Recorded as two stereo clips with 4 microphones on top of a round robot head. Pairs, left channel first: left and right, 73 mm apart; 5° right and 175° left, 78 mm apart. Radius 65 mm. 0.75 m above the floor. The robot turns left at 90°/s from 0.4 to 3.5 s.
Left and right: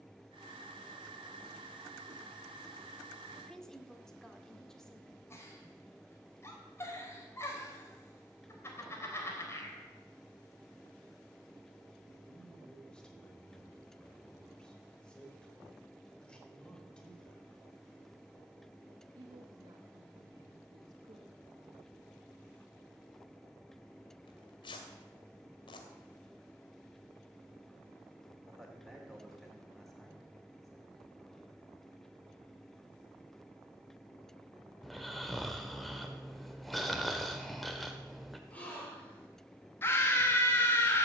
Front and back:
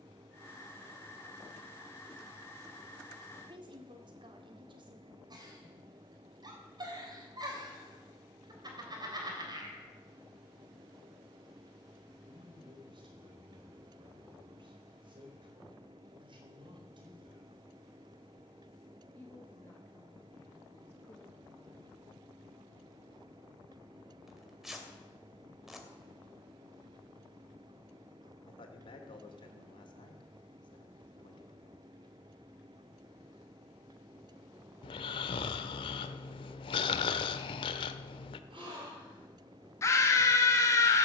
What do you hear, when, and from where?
3.4 s a woman speaking: 175° right, 2 m; by 5.2 s 175° left, 2 m
5.3 s a giggle: 145° left, 3.5 m
12.2 s a man speaking: 170° left, 4 m
19.1 s a woman speaking: 75° right, 1.3 m
24.3 s tearing paper: 90° left, 2 m
28.4 s a man speaking: straight ahead, 2.5 m
34.8 s snoring: straight ahead, 0.7 m
38.5 s a gasp: 160° left, 5.5 m
39.8 s a scream: 35° left, 1.2 m